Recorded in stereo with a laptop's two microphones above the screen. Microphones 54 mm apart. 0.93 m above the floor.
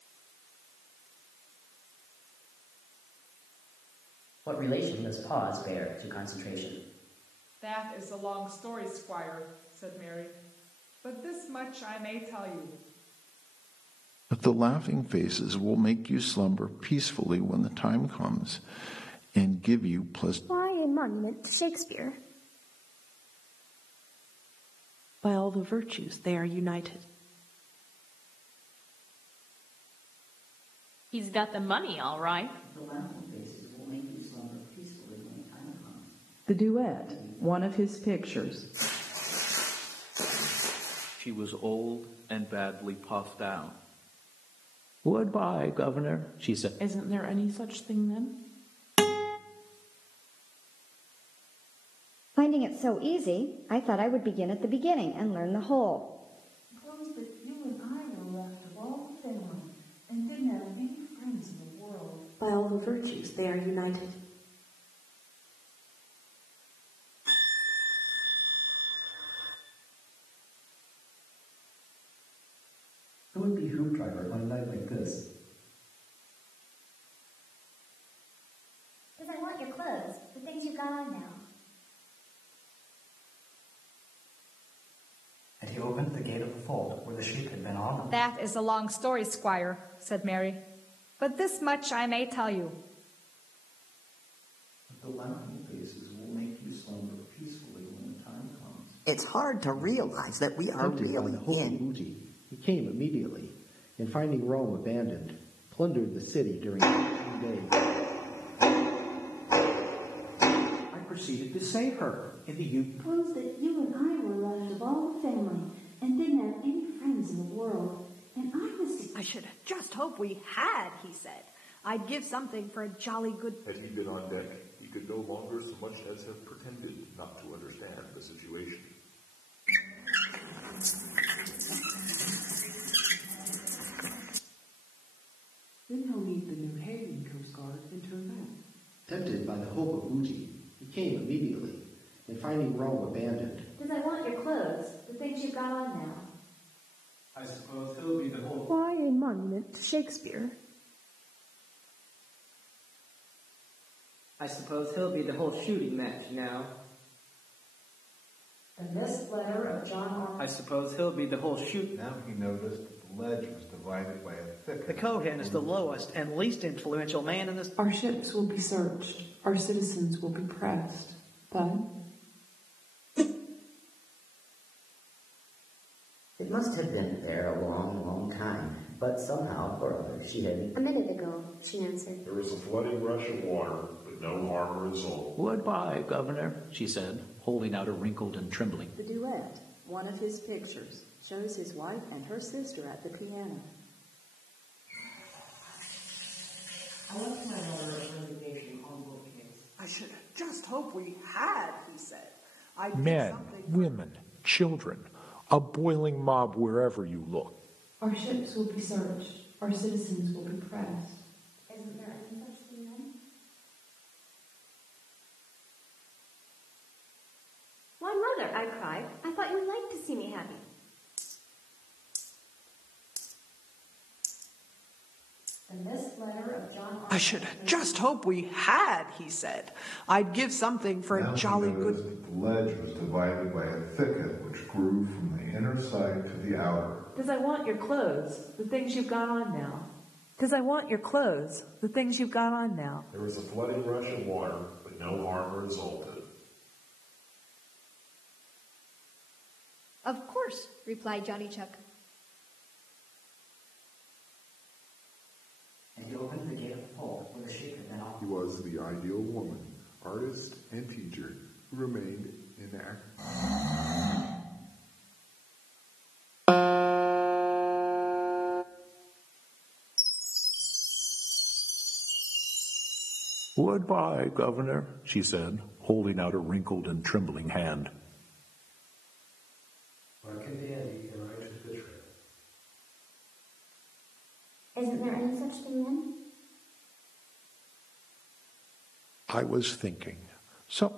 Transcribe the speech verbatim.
What relation does pause bear to concentration? That is a long story, Squire, said Mary, but this much I may tell you. But the laughing faces will make you slumber peacefully when the time comes and give you pleasant... Why a monument to Shakespeare? By all the virtues they are united. He's got the money, all right. The laughing faces will make you slumber peacefully when the time comes. The duet, one of his pictures. She was old and badly puffed out. Goodbye, Governor, she said. Isn't there any such thing then? Finding it so easy, I thought I would begin at the beginning and learn the whole. Suppose that you and I were left of all the family and didn't have any friends in the world. By all the virtues they are united. I would be Hoopdriver on a night like this. Because I want your clothes, the things you've got on now. And he opened the gate of the fold where the sheep had been on. That is a long story, Squire, said Mary, but this much I may tell you. But the laughing faces will make you slumber peacefully when the time comes. It's hard to realize that we are really in... He came immediately, and finding Rome abandoned, plundered the city during fifteen days. I proceeded to save her in the youth. Suppose that you and I were left of all the family and didn't have any friends in the world, and I was... I should just hope we had, he said. I'd give something for a jolly good... Had he been on deck, he could no longer so much as have pretended not to understand the situation. Then he'll meet the New Haven Coast Guard and turn back. Tempted by the hope of booty, he came immediately, and finding Rome abandoned. Because I want your clothes, the things you've got on now. I suppose he'll be the whole... Why a monument to Shakespeare? I suppose he'll be the whole shooting match now. And this letter of John Arnold... I suppose he'll be the whole shoot... Now he noticed that the ledge was divided by a thicket. The Kohen is the lowest and least influential man in this... Our ships will be searched. Our citizens will be pressed. But... It must have been there a long, long time. But somehow or other she had... A minute ago, she answered. There was a flooding rush of water, but no harm or result. Goodbye, Governor, she said, holding out a wrinkled and trembling. The duet, one of his pictures, shows his wife and her sister at the piano. I left my daughter a resignation on bookcase. I should just hope we had, he said. I'd Men, women, children, a boiling mob wherever you look. Our ships will be searched. Our citizens will be pressed. Isn't there any such thing then? Why, Mother, I cried. I thought you would like to see me happy. And this letter of John Arnold... I should just hope we had, he said. I'd give something for now a jolly good... The ledge was divided by a thicket which grew from the inner side to the outer. Because I want your clothes, the things you've got on now. Because I want your clothes, the things you've got on now. There was a flooding rush of water, but no harm resulted. Of course, replied Johnny Chuck. And he opened the gate of the fold where the sheep had been off. He was the ideal woman, artist and teacher, who remained inactive. Goodbye, Governor, she said, holding out a wrinkled and trembling hand. Isn't there any such thing then? I was thinking. So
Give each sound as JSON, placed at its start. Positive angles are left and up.
{"t": 4.5, "sound": "a man speaking", "side_deg": 60, "distance_m": 5.0}
{"t": 7.6, "sound": "a woman speaking", "side_deg": -5, "distance_m": 1.7}
{"t": 14.3, "sound": "a man speaking", "side_deg": 10, "distance_m": 0.6}
{"t": 20.5, "sound": "a woman speaking", "side_deg": 50, "distance_m": 0.6}
{"t": 25.2, "sound": "a woman speaking", "side_deg": -20, "distance_m": 0.6}
{"t": 31.1, "sound": "a woman speaking", "side_deg": -20, "distance_m": 0.9}
{"t": 32.6, "sound": "a man speaking", "side_deg": 65, "distance_m": 9.0}
{"t": 36.5, "sound": "a woman speaking", "side_deg": 5, "distance_m": 1.1}
{"t": 38.8, "sound": "crumpling", "side_deg": 75, "distance_m": 6.5}
{"t": 41.2, "sound": "a man speaking", "side_deg": -30, "distance_m": 0.9}
{"t": 45.0, "sound": "a man speaking", "side_deg": 0, "distance_m": 0.7}
{"t": 46.8, "sound": "a woman speaking", "side_deg": 10, "distance_m": 1.1}
{"t": 49.0, "sound": "a guitar", "side_deg": -5, "distance_m": 0.8}
{"t": 52.4, "sound": "a woman speaking", "side_deg": 15, "distance_m": 0.9}
{"t": 56.7, "sound": "a woman speaking", "side_deg": 80, "distance_m": 6.0}
{"t": 62.4, "sound": "a woman speaking", "side_deg": 65, "distance_m": 2.5}
{"t": 67.3, "sound": "a violin", "side_deg": -50, "distance_m": 1.3}
{"t": 73.3, "sound": "a man speaking", "side_deg": 45, "distance_m": 6.0}
{"t": 79.2, "sound": "a woman speaking", "side_deg": 45, "distance_m": 5.5}
{"t": 85.6, "sound": "a man speaking", "side_deg": 50, "distance_m": 5.0}
{"t": 88.1, "sound": "a woman speaking", "side_deg": 5, "distance_m": 0.7}
{"t": 94.9, "sound": "a man speaking", "side_deg": 60, "distance_m": 4.5}
{"t": 99.1, "sound": "a man speaking", "side_deg": 70, "distance_m": 0.6}
{"t": 100.8, "sound": "a man speaking", "side_deg": 30, "distance_m": 0.9}
{"t": 106.8, "sound": "ticking", "side_deg": 70, "distance_m": 2.5}
{"t": 110.9, "sound": "a man speaking", "side_deg": 40, "distance_m": 2.5}
{"t": 112.9, "sound": "a woman speaking", "side_deg": -45, "distance_m": 2.5}
{"t": 119.2, "sound": "a woman speaking", "side_deg": 30, "distance_m": 0.7}
{"t": 123.7, "sound": "a man speaking", "side_deg": 80, "distance_m": 2.5}
{"t": 129.7, "sound": "a squeak", "side_deg": -45, "distance_m": 0.6}
{"t": 135.9, "sound": "a woman speaking", "side_deg": 40, "distance_m": 3.0}
{"t": 139.1, "sound": "a man speaking", "side_deg": -20, "distance_m": 3.0}
{"t": 143.8, "sound": "a woman speaking", "side_deg": 55, "distance_m": 3.0}
{"t": 147.3, "sound": "a man speaking", "side_deg": 40, "distance_m": 6.5}
{"t": 148.7, "sound": "a woman speaking", "side_deg": -60, "distance_m": 0.6}
{"t": 154.4, "sound": "a man speaking", "side_deg": -50, "distance_m": 1.7}
{"t": 158.8, "sound": "a woman speaking", "side_deg": 85, "distance_m": 7.0}
{"t": 160.4, "sound": "a man speaking", "side_deg": 40, "distance_m": 1.7}
{"t": 161.9, "sound": "a man speaking", "side_deg": 10, "distance_m": 4.5}
{"t": 164.9, "sound": "a man speaking", "side_deg": 25, "distance_m": 1.1}
{"t": 167.8, "sound": "a woman speaking", "side_deg": -45, "distance_m": 2.0}
{"t": 173.2, "sound": "a whoosh", "side_deg": -5, "distance_m": 0.8}
{"t": 176.4, "sound": "a man speaking", "side_deg": 75, "distance_m": 3.0}
{"t": 180.8, "sound": "a woman speaking", "side_deg": 60, "distance_m": 2.5}
{"t": 182.2, "sound": "a man speaking", "side_deg": 40, "distance_m": 4.5}
{"t": 185.4, "sound": "a man speaking", "side_deg": -20, "distance_m": 1.2}
{"t": 189.0, "sound": "a woman speaking", "side_deg": -80, "distance_m": 2.0}
{"t": 194.9, "sound": "a running tap", "side_deg": 60, "distance_m": 8.5}
{"t": 197.1, "sound": "a woman speaking", "side_deg": 55, "distance_m": 9.5}
{"t": 199.8, "sound": "a woman speaking", "side_deg": -65, "distance_m": 1.8}
{"t": 202.9, "sound": "a man speaking", "side_deg": -15, "distance_m": 0.5}
{"t": 208.0, "sound": "a woman speaking", "side_deg": -40, "distance_m": 5.0}
{"t": 211.7, "sound": "a woman speaking", "side_deg": 40, "distance_m": 5.5}
{"t": 218.0, "sound": "a woman speaking", "side_deg": 35, "distance_m": 3.5}
{"t": 221.2, "sound": "a dropped coin", "side_deg": -50, "distance_m": 1.0}
{"t": 225.7, "sound": "a woman speaking", "side_deg": 60, "distance_m": 7.0}
{"t": 227.1, "sound": "a woman speaking", "side_deg": 10, "distance_m": 0.7}
{"t": 231.1, "sound": "a man speaking", "side_deg": -55, "distance_m": 5.0}
{"t": 237.2, "sound": "a woman speaking", "side_deg": -10, "distance_m": 3.0}
{"t": 240.4, "sound": "a woman speaking", "side_deg": 50, "distance_m": 0.7}
{"t": 243.1, "sound": "a man speaking", "side_deg": -65, "distance_m": 6.5}
{"t": 250.1, "sound": "a woman speaking", "side_deg": -20, "distance_m": 1.6}
{"t": 256.0, "sound": "a man speaking", "side_deg": 70, "distance_m": 8.0}
{"t": 258.2, "sound": "a man speaking", "side_deg": 45, "distance_m": 2.5}
{"t": 263.2, "sound": "snoring", "side_deg": 75, "distance_m": 6.5}
{"t": 266.5, "sound": "a guitar", "side_deg": -20, "distance_m": 0.8}
{"t": 270.0, "sound": "a chime", "side_deg": 75, "distance_m": 2.0}
{"t": 273.6, "sound": "a man speaking", "side_deg": -45, "distance_m": 0.5}
{"t": 280.2, "sound": "a man speaking", "side_deg": 40, "distance_m": 6.5}
{"t": 284.8, "sound": "a woman speaking", "side_deg": -50, "distance_m": 4.0}
{"t": 289.3, "sound": "a man speaking", "side_deg": 5, "distance_m": 0.5}